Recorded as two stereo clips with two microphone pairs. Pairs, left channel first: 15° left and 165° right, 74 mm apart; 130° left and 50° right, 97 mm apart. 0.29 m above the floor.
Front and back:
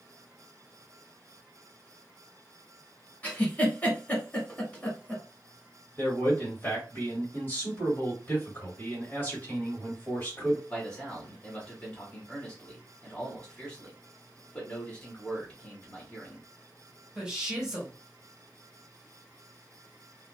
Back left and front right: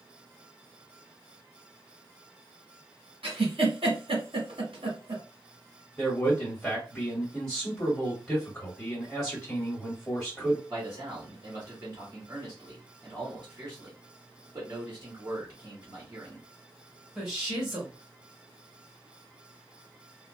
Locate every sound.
3.2 s a giggle: 50° right, 1.0 m
6.0 s a man speaking: 55° left, 1.8 m
10.7 s a man speaking: 35° right, 1.3 m
17.1 s a woman speaking: 120° right, 1.1 m